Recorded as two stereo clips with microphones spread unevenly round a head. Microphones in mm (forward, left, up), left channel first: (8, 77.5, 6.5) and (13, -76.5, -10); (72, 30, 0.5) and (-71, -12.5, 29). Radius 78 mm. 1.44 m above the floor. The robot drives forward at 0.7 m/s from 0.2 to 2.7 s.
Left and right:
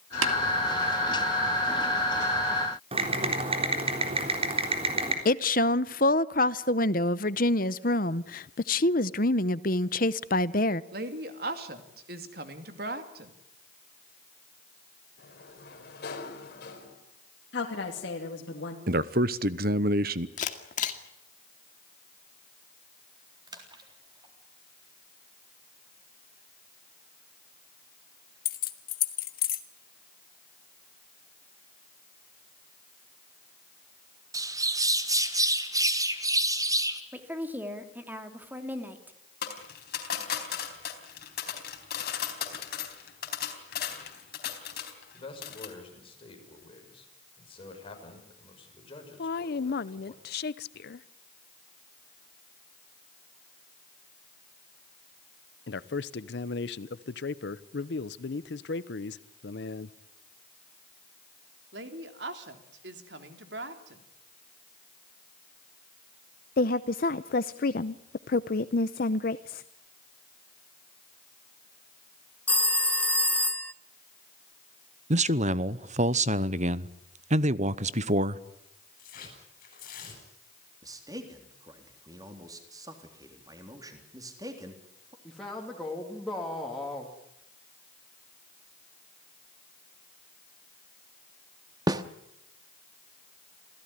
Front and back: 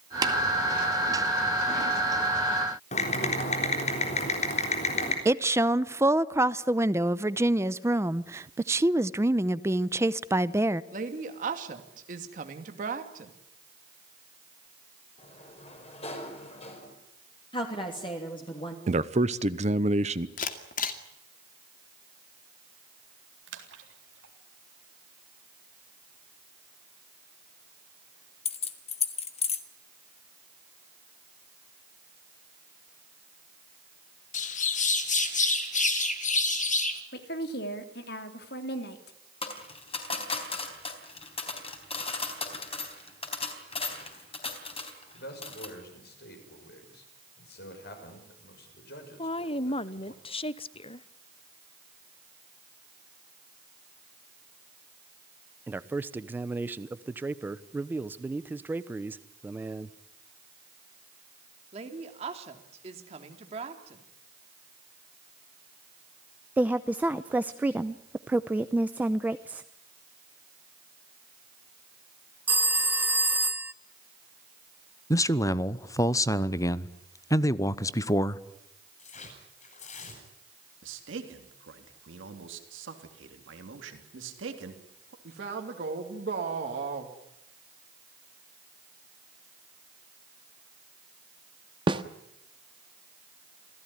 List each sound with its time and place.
0.2 s tapping: 95° right, 1.9 m; by 0.3 s 100° right, 2.0 m
2.9 s typing on a keyboard: 35° right, 3.5 m
5.2 s a woman speaking: 125° left, 0.7 m
10.9 s a woman speaking: 120° right, 2.5 m
15.2 s a sliding door: 70° left, 4.5 m
17.5 s a woman speaking: 75° left, 3 m
18.9 s a man speaking: 115° right, 0.9 m
20.4 s a camera shutter: 55° left, 2.5 m
23.5 s a splash: 155° right, 3.5 m
28.4 s keys jangling: 70° left, 1.5 m
34.3 s a bird: 20° right, 1.6 m
37.1 s a woman speaking: 10° right, 2.5 m
39.4 s a dropped coin: 75° left, 4 m
45.1 s a man speaking: 35° left, 6.5 m
49.2 s a woman speaking: 65° left, 0.9 m
55.7 s a man speaking: 115° left, 1.0 m
61.7 s a woman speaking: 110° right, 3 m
66.6 s a woman speaking: 120° left, 0.7 m
72.5 s a phone ringing: 150° left, 0.5 m
75.1 s a man speaking: 50° right, 0.8 m
79.0 s tearing paper: 60° left, 10 m
80.8 s a man speaking: 155° right, 3.5 m
85.2 s a man speaking: straight behind, 3 m
91.9 s a snare drum: 150° right, 1.0 m